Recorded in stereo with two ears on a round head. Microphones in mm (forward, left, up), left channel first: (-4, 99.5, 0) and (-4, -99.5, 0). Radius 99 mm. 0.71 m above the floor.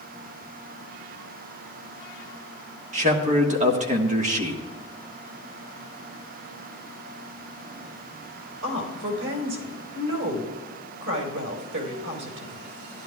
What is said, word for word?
Shepherd of tender sheep. Ah, for Pansy. No, cried Ralph very positively.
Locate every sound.
2.9 s a man speaking: 35° right (ahead or behind), 1.5 m
8.6 s a woman speaking: 70° right (ahead or behind), 4.5 m